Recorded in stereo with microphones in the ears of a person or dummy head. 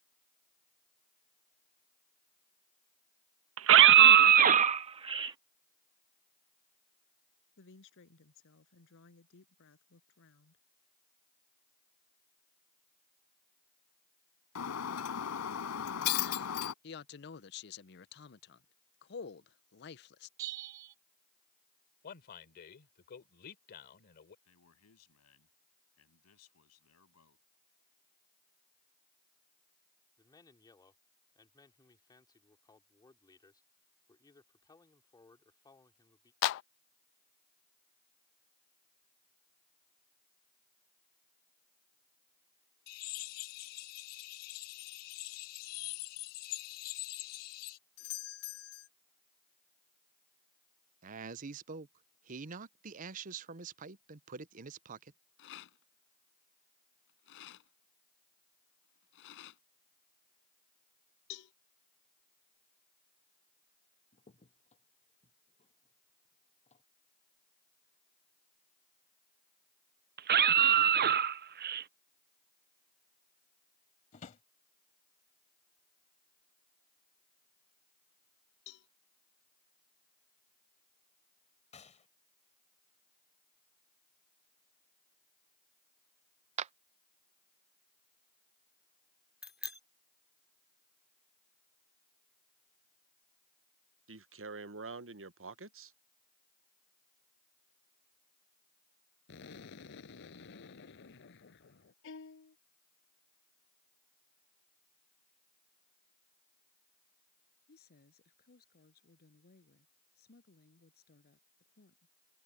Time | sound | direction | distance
3.6 | a scream | 85° right | ?
7.6 | a woman speaking | 65° left (ahead or behind) | ?
14.6 | breaking glass | 80° left | ?
16.8 | a man speaking | 55° left (ahead or behind) | ?
20.4 | a bell | 20° right (ahead or behind) | ?
22.0 | a man speaking | 55° left (ahead or behind) | ?
24.4 | a man speaking | 85° left | ?
30.2 | a man speaking | 20° left (ahead or behind) | ?
36.4 | a clap | 60° left (ahead or behind) | ?
42.9 | a drill | 50° left (ahead or behind) | ?
48.0 | a doorbell | 70° left (ahead or behind) | ?
51.0 | a man speaking | 45° right (ahead or behind) | ?
55.4 | a rattle | 65° left (ahead or behind) | ?
61.3 | a cowbell | 60° left (ahead or behind) | ?
64.1 | a crack | 35° left (ahead or behind) | ?
70.2 | a scream | 45° right (ahead or behind) | ?
74.1 | a drawer | 40° left (ahead or behind) | ?
78.7 | a cowbell | 60° left (ahead or behind) | ?
81.7 | a gunshot | 30° left (ahead or behind) | ?
86.6 | a clap | 40° right (ahead or behind) | ?
89.4 | a bicycle bell | 5° right (ahead or behind) | ?
94.1 | a man speaking | 65° right (ahead or behind) | ?
99.3 | an explosion | 65° left (ahead or behind) | ?
102.0 | a violin | 65° left (ahead or behind) | ?
107.7 | a woman speaking | 45° left (ahead or behind) | ?